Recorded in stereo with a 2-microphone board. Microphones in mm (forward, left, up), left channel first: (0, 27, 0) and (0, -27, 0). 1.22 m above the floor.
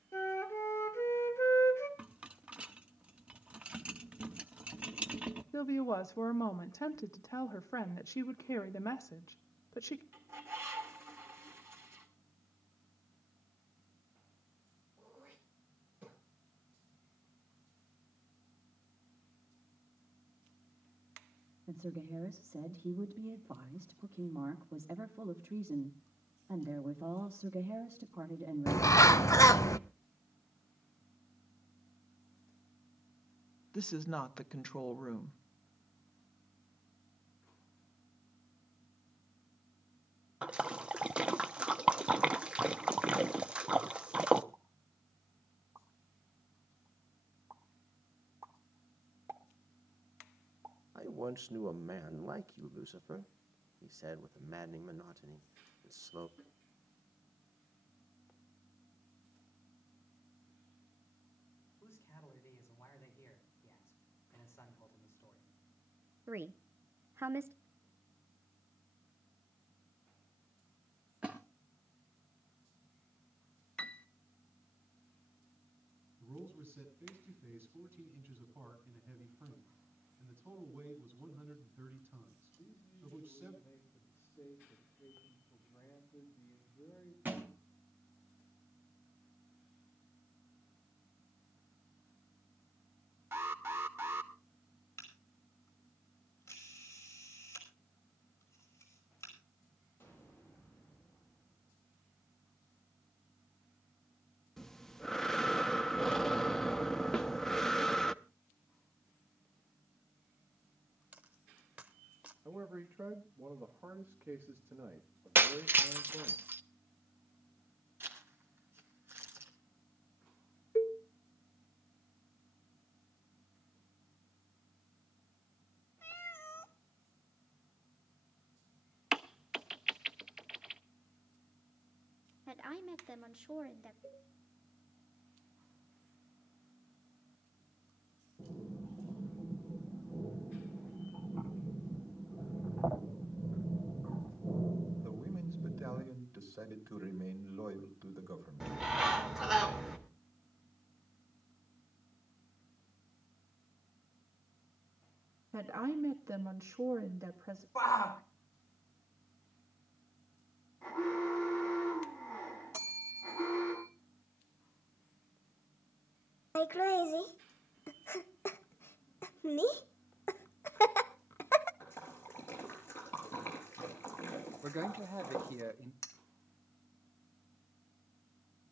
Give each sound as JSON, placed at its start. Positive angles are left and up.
{"t": 0.1, "sound": "a flute", "side_deg": 55, "distance_m": 2.0}
{"t": 2.0, "sound": "a rattle", "side_deg": -25, "distance_m": 0.8}
{"t": 5.5, "sound": "a woman speaking", "side_deg": 80, "distance_m": 1.1}
{"t": 10.1, "sound": "a bird", "side_deg": -50, "distance_m": 4.5}
{"t": 15.0, "sound": "throat clearing", "side_deg": -30, "distance_m": 6.0}
{"t": 21.7, "sound": "a woman speaking", "side_deg": -55, "distance_m": 1.7}
{"t": 28.7, "sound": "a bird", "side_deg": 80, "distance_m": 0.5}
{"t": 33.7, "sound": "a woman speaking", "side_deg": 15, "distance_m": 0.9}
{"t": 40.4, "sound": "a splash", "side_deg": -20, "distance_m": 0.6}
{"t": 44.5, "sound": "a pop", "side_deg": -60, "distance_m": 1.3}
{"t": 51.0, "sound": "a man speaking", "side_deg": -80, "distance_m": 0.7}
{"t": 56.4, "sound": "a snare drum", "side_deg": -40, "distance_m": 9.0}
{"t": 61.8, "sound": "a man speaking", "side_deg": 50, "distance_m": 4.5}
{"t": 66.3, "sound": "a woman speaking", "side_deg": -50, "distance_m": 0.6}
{"t": 71.2, "sound": "a splash", "side_deg": -25, "distance_m": 3.5}
{"t": 73.8, "sound": "a piano", "side_deg": 20, "distance_m": 0.6}
{"t": 76.2, "sound": "a man speaking", "side_deg": -40, "distance_m": 9.5}
{"t": 82.5, "sound": "a man speaking", "side_deg": 40, "distance_m": 3.0}
{"t": 87.2, "sound": "a thud", "side_deg": -35, "distance_m": 3.5}
{"t": 93.3, "sound": "an alarm", "side_deg": -50, "distance_m": 1.9}
{"t": 95.0, "sound": "a camera shutter", "side_deg": 55, "distance_m": 5.5}
{"t": 100.0, "sound": "an explosion", "side_deg": 35, "distance_m": 8.0}
{"t": 104.6, "sound": "breathing", "side_deg": 10, "distance_m": 0.7}
{"t": 107.1, "sound": "a snare drum", "side_deg": 10, "distance_m": 1.4}
{"t": 111.1, "sound": "a dropped coin", "side_deg": -30, "distance_m": 1.5}
{"t": 112.5, "sound": "a man speaking", "side_deg": -45, "distance_m": 1.4}
{"t": 115.3, "sound": "breaking glass", "side_deg": -40, "distance_m": 0.7}
{"t": 118.0, "sound": "a zipper", "side_deg": -45, "distance_m": 3.0}
{"t": 120.8, "sound": "a cowbell", "side_deg": 55, "distance_m": 1.1}
{"t": 126.0, "sound": "a cat meowing", "side_deg": 45, "distance_m": 1.1}
{"t": 129.1, "sound": "a crack", "side_deg": -10, "distance_m": 0.6}
{"t": 132.5, "sound": "a woman speaking", "side_deg": -15, "distance_m": 1.1}
{"t": 134.0, "sound": "a cowbell", "side_deg": -35, "distance_m": 9.5}
{"t": 138.4, "sound": "breathing", "side_deg": 5, "distance_m": 7.5}
{"t": 145.0, "sound": "a man speaking", "side_deg": -65, "distance_m": 4.0}
{"t": 148.6, "sound": "a bird", "side_deg": -10, "distance_m": 2.5}
{"t": 155.5, "sound": "a woman speaking", "side_deg": -65, "distance_m": 1.5}
{"t": 157.8, "sound": "a shout", "side_deg": 80, "distance_m": 1.9}
{"t": 160.8, "sound": "an alarm", "side_deg": 20, "distance_m": 8.0}
{"t": 162.7, "sound": "a bell", "side_deg": -55, "distance_m": 1.7}
{"t": 166.6, "sound": "laughter", "side_deg": 50, "distance_m": 0.5}
{"t": 171.8, "sound": "a splash", "side_deg": 40, "distance_m": 4.5}
{"t": 174.6, "sound": "a man speaking", "side_deg": -50, "distance_m": 0.9}
{"t": 176.0, "sound": "cutlery clinking", "side_deg": 70, "distance_m": 1.3}